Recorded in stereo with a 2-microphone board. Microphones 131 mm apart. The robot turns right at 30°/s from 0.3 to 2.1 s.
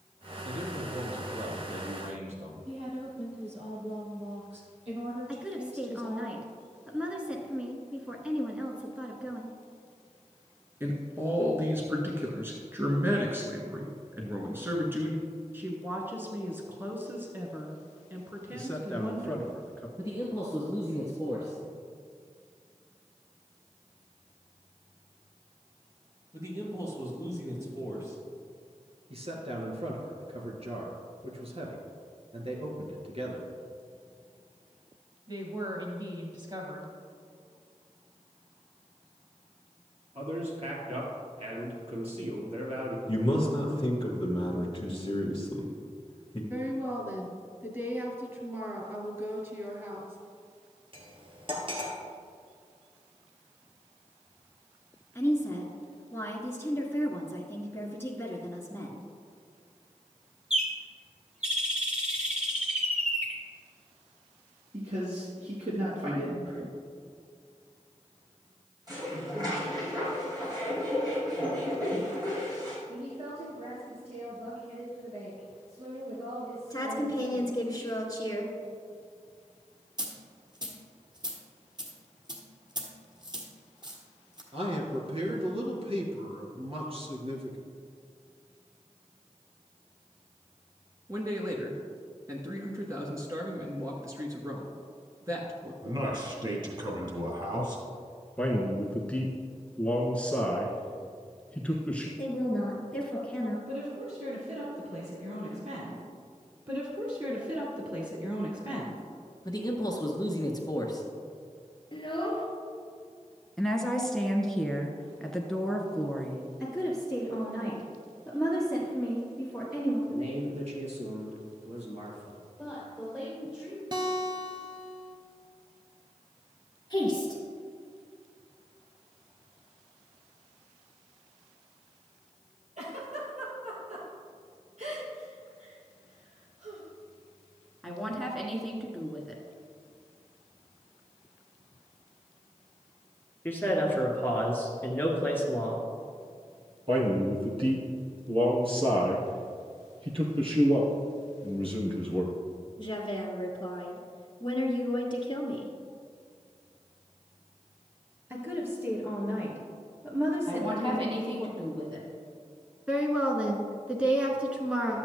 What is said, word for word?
I didn't know what was left that you arranged them. He had opened his oblong box in order to I could have stayed all night, but Mother sent for me before anyone else had thought of going. In all these particulars, Germanic slavery and Roman servitude, she watches me as close as ever and pretends to down in front of her. But the impulse was losing its force. But the impulse was losing its force. He sat down in front of her, a covered jar, which was heavy, and they opened it together. They were indeed discovered. Others packed up and concealed their value. You must not think of the matter too seriously. Very well then. The day after tomorrow, I will go to your house. And he said, "Why, these tender fair ones, I think, bear fatigue better than us men." Because he could not find it. Tad's companions gave a shrill cheer. I have prepared a little paper of much significance. One day later, and three hundred thousand starving men walked the streets of Rome. That was a nice state to come into a house. Finally, with a deep, long sigh, he took the sh- They will not, therefore cannot. But of course you're to fit up the place at your own expense. But of course you're to fit up the place at your own expense. But the impulse was losing its force. No. And as I stand here at the door of glory, I could have stayed all night, but Mother sent for me before anyone. The name that she assumed was Martha. But the latent truth. Haste. I won't have anything to do with it. You said after a pause, in no place long. Finally, with a deep, long sigh, he took the shoe up and resumed his work. Javert replied, "When are you going to kill me?" I could have stayed all night, but Mother said I won't have anything to do with it. Very well then, the day after tomorrow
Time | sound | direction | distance
0.4 | a man speaking | 120° right | 3 m
2.6 | a woman speaking | 50° right (ahead or behind) | 3.5 m
5.3 | a woman speaking | 10° right (ahead or behind) | 1.1 m
10.8 | a man speaking | 15° right (ahead or behind) | 1.1 m
15.5 | a woman speaking | 15° right (ahead or behind) | 1.1 m
18.5 | a man speaking | 10° left (ahead or behind) | 1.2 m
20.0 | a man speaking | 25° right (ahead or behind) | 2.5 m
26.3 | a man speaking | 20° right (ahead or behind) | 3 m
29.1 | a man speaking | 50° right (ahead or behind) | 1.7 m
35.3 | a woman speaking | 35° right (ahead or behind) | 2.5 m
40.1 | a man speaking | 50° right (ahead or behind) | 2.5 m
43.1 | a man speaking | 30° left (ahead or behind) | 1.9 m
46.5 | a woman speaking | 20° right (ahead or behind) | 2.0 m
50.9 | cutlery clinking | 40° right (ahead or behind) | 1.6 m
55.1 | a woman speaking | 15° left (ahead or behind) | 1.1 m
60.5 | a bird | 5° right (ahead or behind) | 1.4 m
64.7 | a man speaking | 55° right (ahead or behind) | 3 m
68.9 | dishes clattering | 30° right (ahead or behind) | 4 m
72.9 | a woman speaking | 50° right (ahead or behind) | 2.5 m
76.7 | a woman speaking | 25° left (ahead or behind) | 1.8 m
80.0 | a dropped coin | 35° right (ahead or behind) | 1.5 m
84.5 | a man speaking | 45° right (ahead or behind) | 1.8 m
91.1 | a man speaking | 25° right (ahead or behind) | 1.2 m
95.8 | a man speaking | 35° right (ahead or behind) | 2.5 m
98.4 | a man speaking | 10° left (ahead or behind) | 1.2 m
102.2 | a woman speaking | 5° left (ahead or behind) | 3 m
103.7 | a woman speaking | 60° right (ahead or behind) | 3 m
106.7 | a woman speaking | 35° right (ahead or behind) | 1.9 m
109.5 | a man speaking | 30° left (ahead or behind) | 1.3 m
111.9 | a child speaking | 40° left (ahead or behind) | 1.2 m
113.6 | a woman speaking | 5° left (ahead or behind) | 1.2 m
116.6 | a woman speaking | centre (ahead or behind) | 2.5 m
120.1 | a man speaking | 55° right (ahead or behind) | 3 m
122.6 | a woman speaking | 5° right (ahead or behind) | 3 m
123.9 | a guitar | 35° right (ahead or behind) | 0.8 m
126.9 | a woman speaking | 30° left (ahead or behind) | 2 m
132.8 | a giggle | 65° right (ahead or behind) | 2.5 m
137.8 | a woman speaking | centre (ahead or behind) | 1.3 m
143.4 | a man speaking | 15° left (ahead or behind) | 1.7 m
146.9 | a man speaking | 45° right (ahead or behind) | 3 m
152.8 | a woman speaking | 35° left (ahead or behind) | 1.6 m
158.3 | a woman speaking | 15° right (ahead or behind) | 2.5 m
160.5 | a woman speaking | 40° right (ahead or behind) | 3.5 m
162.9 | a woman speaking | 10° right (ahead or behind) | 1.2 m